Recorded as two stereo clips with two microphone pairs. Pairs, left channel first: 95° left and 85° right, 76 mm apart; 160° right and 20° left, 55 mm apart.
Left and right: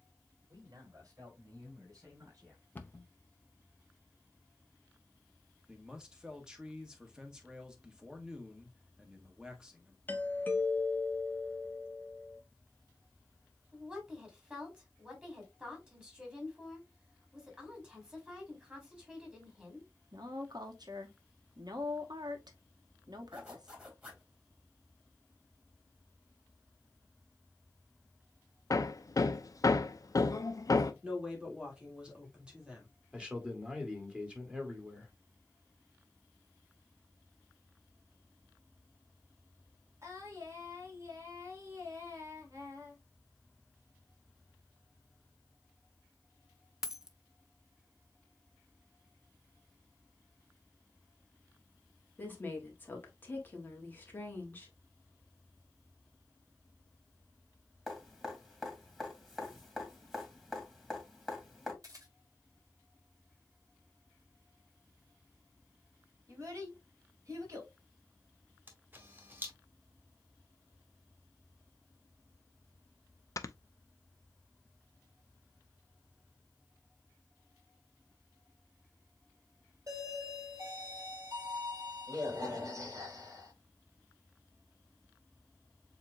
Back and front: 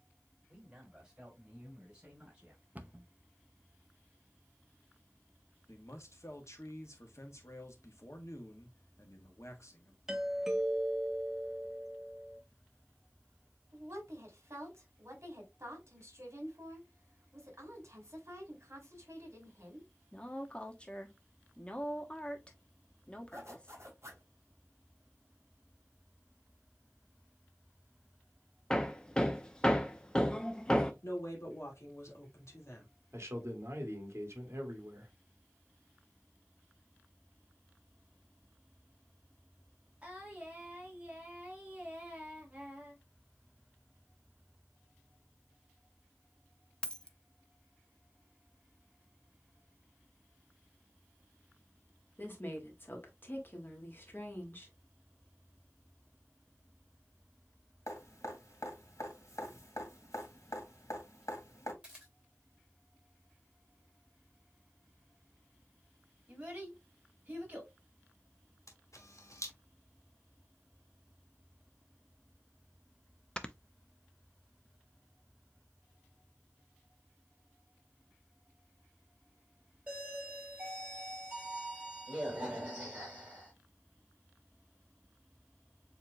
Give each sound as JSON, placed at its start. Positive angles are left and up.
{"t": 0.5, "sound": "a man speaking", "azimuth_deg": -55, "distance_m": 2.5}
{"t": 2.8, "sound": "a cupboard door", "azimuth_deg": 50, "distance_m": 0.7}
{"t": 5.7, "sound": "a man speaking", "azimuth_deg": -165, "distance_m": 1.4}
{"t": 10.1, "sound": "a doorbell", "azimuth_deg": 90, "distance_m": 0.9}
{"t": 13.7, "sound": "a woman speaking", "azimuth_deg": -15, "distance_m": 3.0}
{"t": 20.1, "sound": "a woman speaking", "azimuth_deg": -95, "distance_m": 1.3}
{"t": 23.3, "sound": "a zipper", "azimuth_deg": -15, "distance_m": 3.0}
{"t": 28.7, "sound": "hammering", "azimuth_deg": 130, "distance_m": 0.6}
{"t": 31.0, "sound": "a woman speaking", "azimuth_deg": -160, "distance_m": 1.8}
{"t": 33.1, "sound": "a man speaking", "azimuth_deg": -10, "distance_m": 1.9}
{"t": 40.0, "sound": "singing", "azimuth_deg": -45, "distance_m": 1.9}
{"t": 46.8, "sound": "a dropped coin", "azimuth_deg": -155, "distance_m": 0.6}
{"t": 52.2, "sound": "a woman speaking", "azimuth_deg": 155, "distance_m": 1.7}
{"t": 57.9, "sound": "dripping", "azimuth_deg": -175, "distance_m": 2.5}
{"t": 61.8, "sound": "a camera shutter", "azimuth_deg": -50, "distance_m": 3.0}
{"t": 66.3, "sound": "a child speaking", "azimuth_deg": -45, "distance_m": 3.0}
{"t": 68.7, "sound": "a camera shutter", "azimuth_deg": -150, "distance_m": 1.5}
{"t": 73.4, "sound": "snoring", "azimuth_deg": 130, "distance_m": 0.5}
{"t": 79.9, "sound": "a doorbell", "azimuth_deg": -45, "distance_m": 4.0}